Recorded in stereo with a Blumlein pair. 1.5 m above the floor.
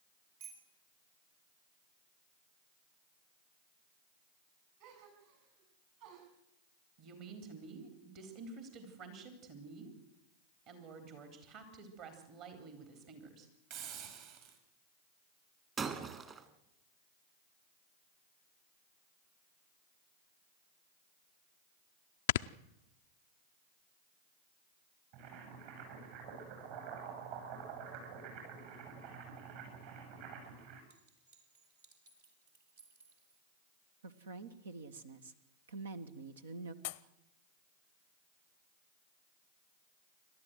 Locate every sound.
0.4 s a bicycle bell: 55° right, 4.5 m
4.8 s a gasp: 45° right, 6.5 m
7.0 s a woman speaking: 45° right, 3.5 m
13.7 s a hiss: 45° right, 4 m
15.8 s breaking glass: 25° right, 2 m
22.3 s snoring: 55° left, 0.5 m
25.1 s boiling: 50° right, 7 m
30.9 s a clink: 60° right, 3 m
34.0 s a woman speaking: 65° right, 1.5 m
36.8 s a pop: 50° left, 0.8 m